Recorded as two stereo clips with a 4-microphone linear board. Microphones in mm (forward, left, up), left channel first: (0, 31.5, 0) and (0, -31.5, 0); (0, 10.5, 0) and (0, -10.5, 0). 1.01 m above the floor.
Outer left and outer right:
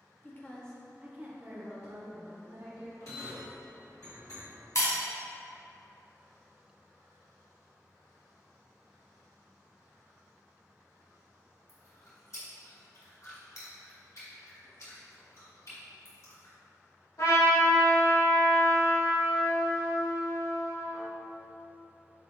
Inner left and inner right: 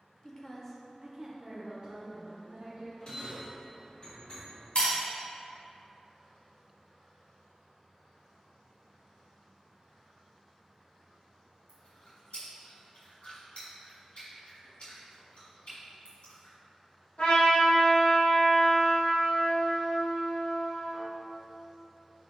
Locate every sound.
0.2 s a woman speaking: 35° left (ahead or behind), 0.6 m; by 2.9 s 70° right (ahead or behind), 1.3 m
3.0 s a bell: 60° left (ahead or behind), 1.7 m
4.8 s breaking glass: 60° left (ahead or behind), 1.7 m
11.7 s chewing: 65° left (ahead or behind), 1.6 m
17.2 s a trumpet: 75° left (ahead or behind), 1.5 m